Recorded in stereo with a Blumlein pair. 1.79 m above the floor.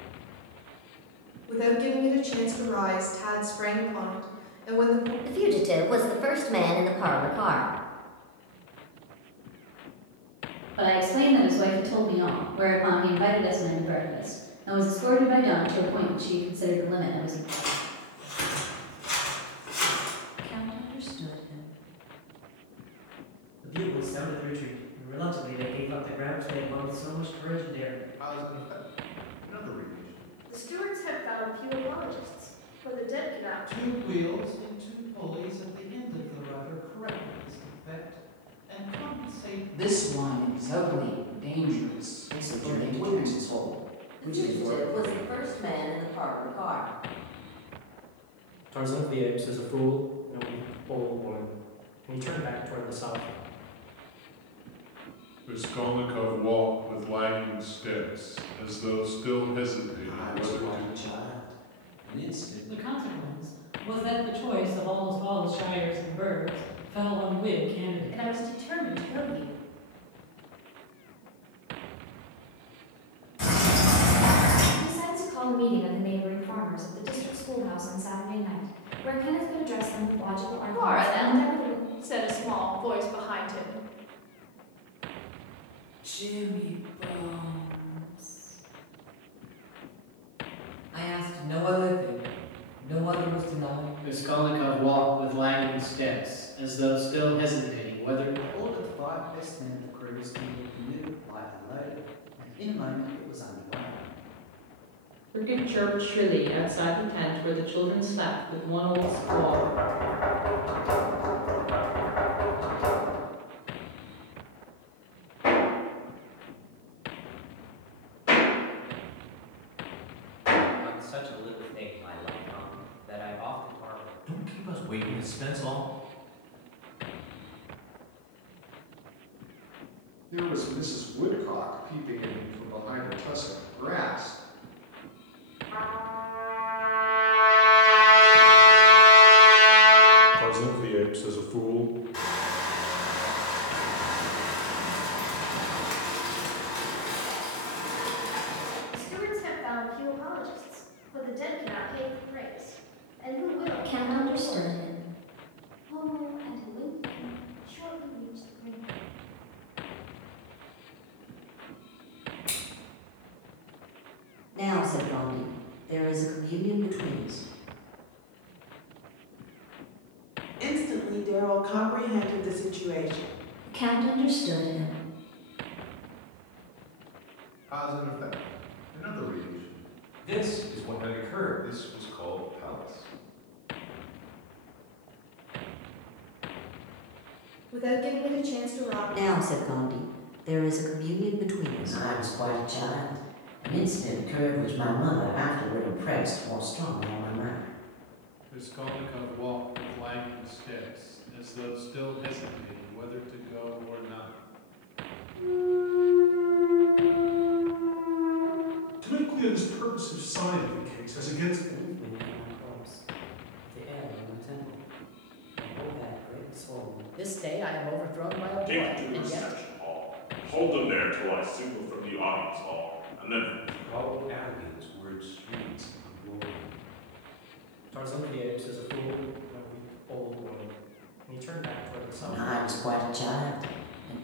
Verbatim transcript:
Without giving it a chance to rise, Tad sprang upon it, and when the... The fugitive was the first man in the parlor car. But I explained that his wife had told me all, whereupon he invited us in to breakfast, and was escorted by Dawn to a point which she considered the limit of his employment. Count understood him. The bugles sounded the retreat, and reluctantly they gave up the ground they had won with so much courage and daring. Another revision. The stewards had found few apologists for the dead canal. Two wheels and two pulleys at the end of the rudder correct this defect and compensate. This line is ugly, dangerous. It's a journey to Kansas Hole. The fugitive was the first man in the parlor car. Tarzan of the Apes is a fool and a weak old woman, and he turned back toward the south. Raskolnikov walked with lagging steps, as though still hesitating whether to... child. An instant. The consequence was that the choice of almost all the shires and birds fell on Whig candidate. And I was determined to kill you. He decided to call a meeting of the neighboring farmers at the district schoolhouse on Saturday night, where Kenneth could address them with logical arguments. Clara, then, said a small voice behind him. Jimmy Bones. I asked no other thing. No other was denied. Raskolnikov walked with lagging steps, as though still hesitating whether... All but the five best men of the crew was committed the new light loaded, and in a moment it was underway. Cricket chirped shrilly outside the tent where the children slept with one old squaw. Such a little thing, my love, Tom, that I often marvel. Don't keep us waiting in suspense long. There was Missus Woodcock peeping in from behind a tussock of grass. Tarzan of the Apes is a fool. The stewards have found few apologists. For the dead cannot pay for praise, and who will can understand him. Homo and Lincoln shortly reached the green. Now, said Blondie, there is a communion between us. Instantly, Darrow comprehended the situation. The Count understood him. Cause and effect. Another reason. This is what had occurred. This was called Palace. Without giving it a chance to rob. Now, said Gandhi, there is a communion between us. I was quite a child. An incident occurred which my mother afterward impressed more strongly on my mind. Raskolnikov walked with lagging steps, as though still hesitating whether to go or not. To make clear this purposive side of the case as against the movement in my cross, the air in the temple, and all that great soul. This day I am overthrown by a boy. Take them to the reception hall. Hold them there till I signal from the audience hall, and then follow Abigail's word streets of glory. Tarzan of the Apes is a fool and a weak old woman, and he turned back toward the sun. I was quite a child.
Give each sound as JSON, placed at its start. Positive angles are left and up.
{"t": 1.5, "sound": "a woman speaking", "azimuth_deg": 40, "distance_m": 0.9}
{"t": 5.2, "sound": "a woman speaking", "azimuth_deg": -5, "distance_m": 0.5}
{"t": 10.8, "sound": "a woman speaking", "azimuth_deg": -60, "distance_m": 0.6}
{"t": 17.5, "sound": "scissors", "azimuth_deg": 30, "distance_m": 1.2}
{"t": 20.4, "sound": "a woman speaking", "azimuth_deg": 5, "distance_m": 0.7}
{"t": 23.6, "sound": "a man speaking", "azimuth_deg": 60, "distance_m": 1.3}
{"t": 28.2, "sound": "a man speaking", "azimuth_deg": 55, "distance_m": 0.6}
{"t": 30.5, "sound": "a woman speaking", "azimuth_deg": 60, "distance_m": 0.7}
{"t": 33.7, "sound": "a man speaking", "azimuth_deg": 55, "distance_m": 1.4}
{"t": 39.7, "sound": "a woman speaking", "azimuth_deg": 35, "distance_m": 0.9}
{"t": 42.3, "sound": "a man speaking", "azimuth_deg": -65, "distance_m": 0.5}
{"t": 44.2, "sound": "a woman speaking", "azimuth_deg": 55, "distance_m": 0.9}
{"t": 48.7, "sound": "a man speaking", "azimuth_deg": 40, "distance_m": 0.7}
{"t": 55.5, "sound": "a man speaking", "azimuth_deg": 10, "distance_m": 0.7}
{"t": 59.9, "sound": "a woman speaking", "azimuth_deg": 50, "distance_m": 1.0}
{"t": 62.7, "sound": "a man speaking", "azimuth_deg": 45, "distance_m": 1.4}
{"t": 68.1, "sound": "a woman speaking", "azimuth_deg": 25, "distance_m": 1.0}
{"t": 73.4, "sound": "dripping", "azimuth_deg": 35, "distance_m": 1.5}
{"t": 74.8, "sound": "a woman speaking", "azimuth_deg": 50, "distance_m": 1.2}
{"t": 80.7, "sound": "a woman speaking", "azimuth_deg": 25, "distance_m": 0.7}
{"t": 86.0, "sound": "a woman speaking", "azimuth_deg": 60, "distance_m": 1.2}
{"t": 90.9, "sound": "a man speaking", "azimuth_deg": 65, "distance_m": 1.4}
{"t": 94.0, "sound": "a man speaking", "azimuth_deg": 65, "distance_m": 0.8}
{"t": 98.4, "sound": "a man speaking", "azimuth_deg": 45, "distance_m": 0.5}
{"t": 105.3, "sound": "a woman speaking", "azimuth_deg": -70, "distance_m": 0.5}
{"t": 109.0, "sound": "knocking", "azimuth_deg": 35, "distance_m": 1.3}
{"t": 115.4, "sound": "hammering", "azimuth_deg": 55, "distance_m": 1.2}
{"t": 120.8, "sound": "a man speaking", "azimuth_deg": 20, "distance_m": 0.8}
{"t": 124.3, "sound": "a man speaking", "azimuth_deg": 20, "distance_m": 1.0}
{"t": 130.3, "sound": "a man speaking", "azimuth_deg": -60, "distance_m": 0.7}
{"t": 135.7, "sound": "a trumpet", "azimuth_deg": 45, "distance_m": 1.3}
{"t": 140.4, "sound": "a man speaking", "azimuth_deg": 20, "distance_m": 0.6}
{"t": 142.1, "sound": "crushing", "azimuth_deg": 40, "distance_m": 1.5}
{"t": 148.9, "sound": "a woman speaking", "azimuth_deg": 25, "distance_m": 1.1}
{"t": 153.8, "sound": "a woman speaking", "azimuth_deg": -60, "distance_m": 0.6}
{"t": 155.9, "sound": "a woman speaking", "azimuth_deg": 30, "distance_m": 1.1}
{"t": 162.5, "sound": "scissors", "azimuth_deg": 55, "distance_m": 0.8}
{"t": 164.6, "sound": "a woman speaking", "azimuth_deg": 65, "distance_m": 0.8}
{"t": 170.6, "sound": "a woman speaking", "azimuth_deg": 40, "distance_m": 0.8}
{"t": 173.7, "sound": "a woman speaking", "azimuth_deg": 25, "distance_m": 0.6}
{"t": 177.7, "sound": "a man speaking", "azimuth_deg": 35, "distance_m": 1.1}
{"t": 180.2, "sound": "a man speaking", "azimuth_deg": 35, "distance_m": 1.1}
{"t": 181.6, "sound": "a man speaking", "azimuth_deg": 45, "distance_m": 1.2}
{"t": 187.7, "sound": "a woman speaking", "azimuth_deg": -5, "distance_m": 0.5}
{"t": 189.1, "sound": "a woman speaking", "azimuth_deg": 15, "distance_m": 0.5}
{"t": 191.7, "sound": "a woman speaking", "azimuth_deg": 60, "distance_m": 1.3}
{"t": 198.5, "sound": "a man speaking", "azimuth_deg": 10, "distance_m": 0.7}
{"t": 205.3, "sound": "a clunk", "azimuth_deg": 65, "distance_m": 1.3}
{"t": 209.0, "sound": "a man speaking", "azimuth_deg": 60, "distance_m": 1.0}
{"t": 211.7, "sound": "a man speaking", "azimuth_deg": 35, "distance_m": 0.9}
{"t": 217.2, "sound": "a man speaking", "azimuth_deg": 0, "distance_m": 0.5}
{"t": 218.7, "sound": "a man speaking", "azimuth_deg": 50, "distance_m": 0.8}
{"t": 223.6, "sound": "a man speaking", "azimuth_deg": 50, "distance_m": 1.4}
{"t": 227.9, "sound": "a man speaking", "azimuth_deg": 30, "distance_m": 0.9}
{"t": 232.2, "sound": "a woman speaking", "azimuth_deg": 15, "distance_m": 0.8}